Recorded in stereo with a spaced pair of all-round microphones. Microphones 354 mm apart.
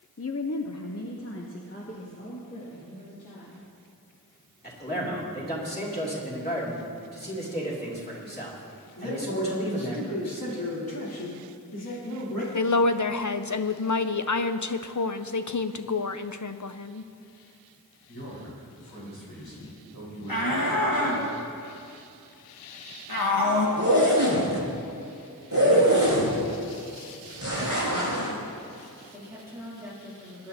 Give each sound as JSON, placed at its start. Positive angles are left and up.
{"t": 0.2, "sound": "a woman speaking", "side_deg": 35, "distance_m": 0.5}
{"t": 4.6, "sound": "a man speaking", "side_deg": 25, "distance_m": 3.0}
{"t": 9.0, "sound": "a man speaking", "side_deg": 75, "distance_m": 3.0}
{"t": 12.5, "sound": "a woman speaking", "side_deg": 55, "distance_m": 0.5}
{"t": 18.1, "sound": "a man speaking", "side_deg": 80, "distance_m": 4.5}
{"t": 20.3, "sound": "a shout", "side_deg": 75, "distance_m": 1.3}
{"t": 23.8, "sound": "a zipper", "side_deg": -55, "distance_m": 3.0}
{"t": 29.1, "sound": "a woman speaking", "side_deg": -10, "distance_m": 3.0}